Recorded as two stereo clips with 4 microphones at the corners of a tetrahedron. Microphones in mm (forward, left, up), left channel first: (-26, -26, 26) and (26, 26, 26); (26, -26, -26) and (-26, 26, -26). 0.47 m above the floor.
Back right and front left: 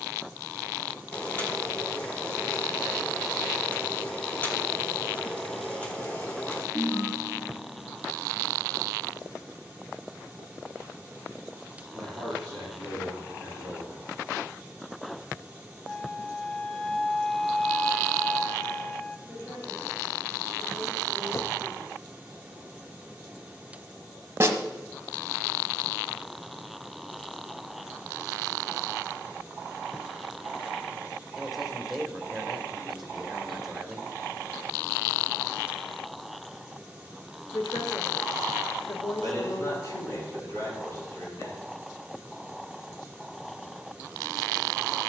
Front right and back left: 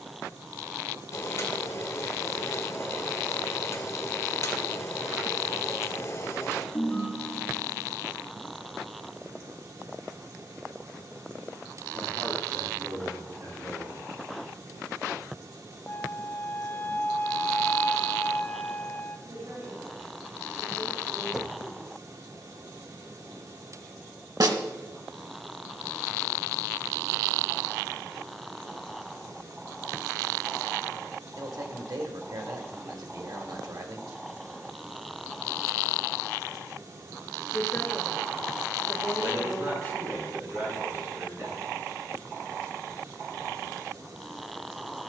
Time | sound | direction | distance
1.1 | boiling | 75° right | 1.6 m
6.7 | a ringtone | 115° right | 4 m
11.9 | a man speaking | 155° left | 5.5 m
15.9 | a flute | 60° right | 0.5 m
19.3 | a woman speaking | 160° left | 3 m
21.3 | a whoosh | 145° right | 0.7 m
24.4 | a snare drum | 100° left | 1.0 m
31.4 | a man speaking | 135° left | 1.6 m
37.5 | a woman speaking | 110° right | 1.4 m
39.2 | a man speaking | straight behind | 6 m